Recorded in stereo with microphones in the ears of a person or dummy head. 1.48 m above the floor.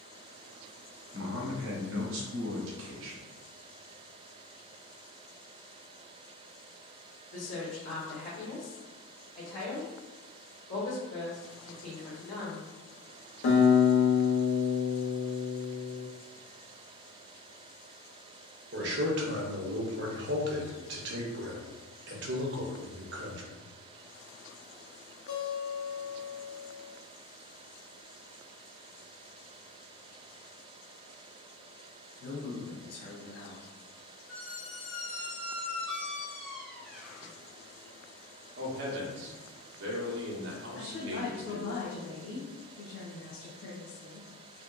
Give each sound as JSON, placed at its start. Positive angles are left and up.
{"t": 1.1, "sound": "a man speaking", "side_deg": -75, "distance_m": 0.8}
{"t": 7.3, "sound": "a woman speaking", "side_deg": 70, "distance_m": 1.4}
{"t": 13.4, "sound": "a guitar", "side_deg": 70, "distance_m": 0.9}
{"t": 18.7, "sound": "a man speaking", "side_deg": -55, "distance_m": 0.5}
{"t": 25.3, "sound": "a guitar", "side_deg": 70, "distance_m": 1.1}
{"t": 32.2, "sound": "a man speaking", "side_deg": 70, "distance_m": 1.7}
{"t": 34.3, "sound": "a squeak", "side_deg": 0, "distance_m": 0.6}
{"t": 38.6, "sound": "a man speaking", "side_deg": -60, "distance_m": 0.8}
{"t": 40.8, "sound": "a woman speaking", "side_deg": 80, "distance_m": 0.6}